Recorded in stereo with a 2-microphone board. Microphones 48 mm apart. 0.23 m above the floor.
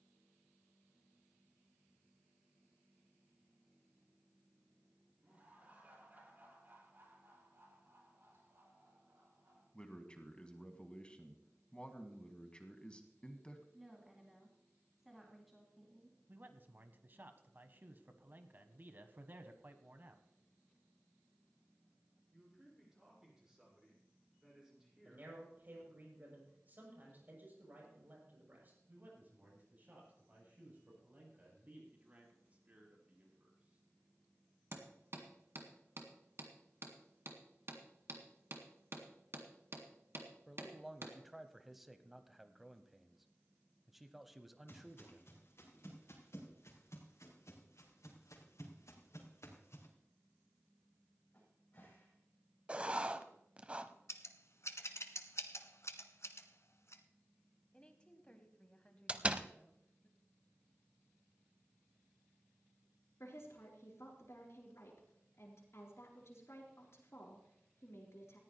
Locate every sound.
5.2 s laughter: 30° right (ahead or behind), 6 m; by 9.6 s 60° right (ahead or behind), 7 m
9.7 s a man speaking: 20° left (ahead or behind), 1.7 m
13.7 s a woman speaking: 5° right (ahead or behind), 2 m
16.3 s a man speaking: 40° right (ahead or behind), 1.4 m
22.3 s a man speaking: 15° right (ahead or behind), 7.5 m
25.1 s a man speaking: 40° right (ahead or behind), 7 m
28.9 s a man speaking: 35° right (ahead or behind), 7.5 m
31.9 s a man speaking: 30° right (ahead or behind), 4.5 m
34.7 s hammering: 55° right (ahead or behind), 2 m
40.5 s a man speaking: 5° right (ahead or behind), 1.0 m
44.7 s footsteps: 55° left (ahead or behind), 6 m; by 49.9 s 60° left (ahead or behind), 3.5 m
51.3 s a cupboard door: 35° left (ahead or behind), 7.5 m
52.7 s writing: 25° right (ahead or behind), 0.8 m
54.1 s scissors: 65° left (ahead or behind), 0.9 m
57.7 s a woman speaking: 20° left (ahead or behind), 1.3 m
59.1 s a door slam: 25° right (ahead or behind), 0.7 m
63.2 s a woman speaking: 65° left (ahead or behind), 4 m